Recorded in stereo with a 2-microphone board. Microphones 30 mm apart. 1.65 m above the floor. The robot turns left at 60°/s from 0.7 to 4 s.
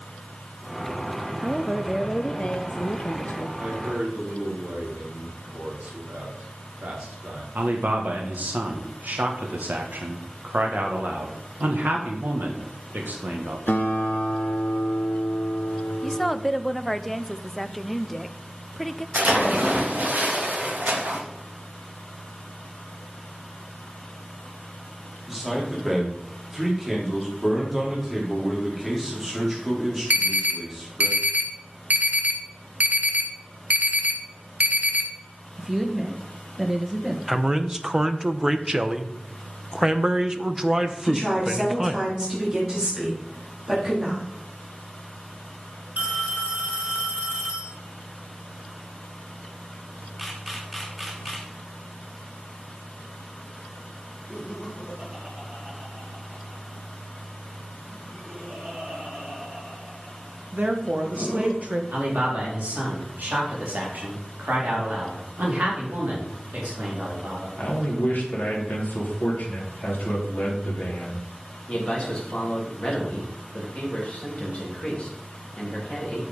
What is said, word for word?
However, there will be eggs in the transfer. I heard the little boy in chorus without fast time. Ali Baba and his son, shocked at this action, cried out aloud. "Unhappy woman!" exclaimed Ali. You saw a bit of one of our dances this afternoon, Dick. Pretty good. Beside the bed, three candles burned on a table where the case of surgical instruments lay spread. If you admit that it is a dental. Amaranths, currant, or grape jelly, cranberries, or dried fruit. He tried seven time. times to begin to speak, but could not. Therefore, the slave trade. Ali Baba and his son, shocked at this action, cried out aloud. "Unhappy woman!" exclaimed Ali Baba. I only wish that I had been so fortunate as to have led the band. The advice was followed readily, but the feverish symptoms increased, and her head ached.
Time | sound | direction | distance
1.4 | a woman speaking | 155° right | 0.6 m
3.6 | a man speaking | 70° right (ahead or behind) | 4 m
7.5 | a man speaking | 65° right (ahead or behind) | 1.4 m
13.7 | a guitar | 60° left (ahead or behind) | 1.2 m
16.0 | a woman speaking | 15° left (ahead or behind) | 0.6 m
19.1 | a splash | 75° right (ahead or behind) | 2.5 m
25.3 | a man speaking | 20° right (ahead or behind) | 4 m
30.1 | an alarm | 60° right (ahead or behind) | 1.7 m
35.6 | a woman speaking | 20° right (ahead or behind) | 1.4 m
37.3 | a man speaking | 30° right (ahead or behind) | 0.8 m
41.0 | a woman speaking | 30° right (ahead or behind) | 4 m
46.0 | a phone ringing | 45° right (ahead or behind) | 2 m
50.2 | a camera shutter | 5° right (ahead or behind) | 2.5 m
54.3 | laughter | 35° right (ahead or behind) | 5 m
60.5 | a woman speaking | 45° right (ahead or behind) | 1.8 m
61.9 | a man speaking | 65° right (ahead or behind) | 4 m
67.6 | a man speaking | 60° left (ahead or behind) | 3 m
71.7 | a man speaking | 40° left (ahead or behind) | 3.5 m